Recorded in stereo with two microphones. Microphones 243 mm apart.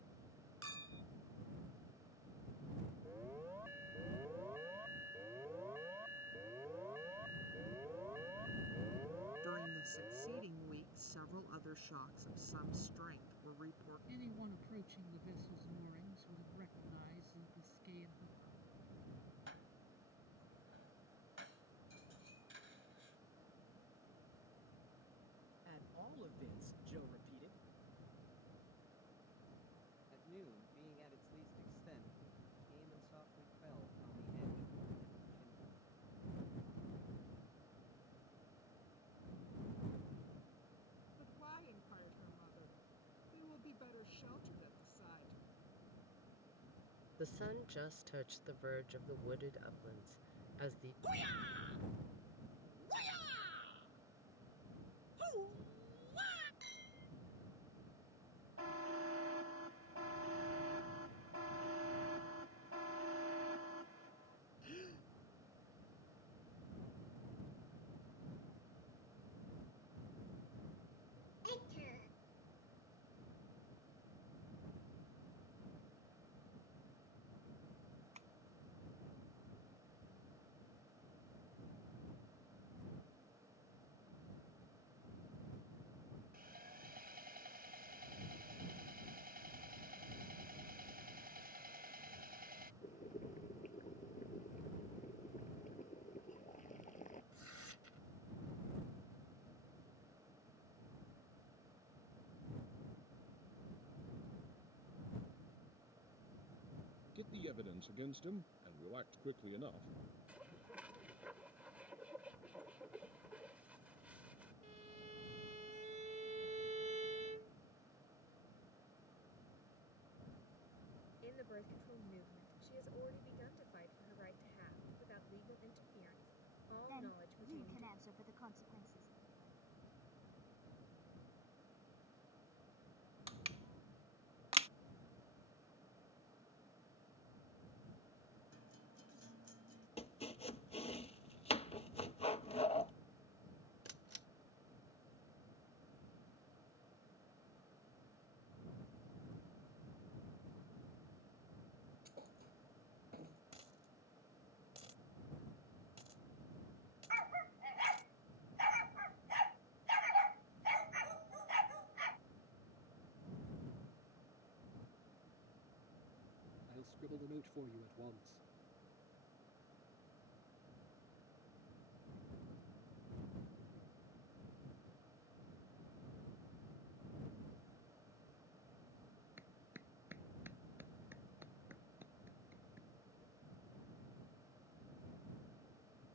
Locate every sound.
0.6 s a clink: 70° right (ahead or behind)
3.0 s an alarm: 10° right (ahead or behind)
9.4 s a woman speaking: 65° right (ahead or behind)
14.1 s a man speaking: 45° right (ahead or behind)
19.5 s dishes clattering: 55° right (ahead or behind)
25.6 s a man speaking: 55° right (ahead or behind)
30.1 s a man speaking: 5° left (ahead or behind)
41.2 s a woman speaking: 20° left (ahead or behind)
47.2 s a woman speaking: 55° right (ahead or behind)
51.0 s a shout: 50° right (ahead or behind)
56.6 s a clink: 50° right (ahead or behind)
58.6 s a buzzer: 65° right (ahead or behind)
64.6 s a gasp: 35° left (ahead or behind)
71.4 s a child speaking: 40° left (ahead or behind)
78.2 s tapping: 30° right (ahead or behind)
86.3 s sawing: 40° right (ahead or behind)
92.8 s boiling: 30° left (ahead or behind)
97.3 s tearing paper: 75° right (ahead or behind)
107.2 s a man speaking: 20° right (ahead or behind)
110.3 s dishes clattering: 5° right (ahead or behind)
114.6 s a violin: 30° right (ahead or behind)
121.2 s a woman speaking: 45° left (ahead or behind)
126.9 s a woman speaking: 10° right (ahead or behind)
133.3 s crushing: 25° right (ahead or behind)
138.5 s a guitar: 75° right (ahead or behind)
140.0 s chopping: 25° left (ahead or behind)
143.8 s a camera shutter: 75° right (ahead or behind)
152.1 s a thud: 40° right (ahead or behind)
153.5 s a dropped coin: 25° right (ahead or behind)
157.1 s a dog barking: 40° right (ahead or behind)
166.7 s a man speaking: 45° right (ahead or behind)
179.4 s a clap: 10° right (ahead or behind)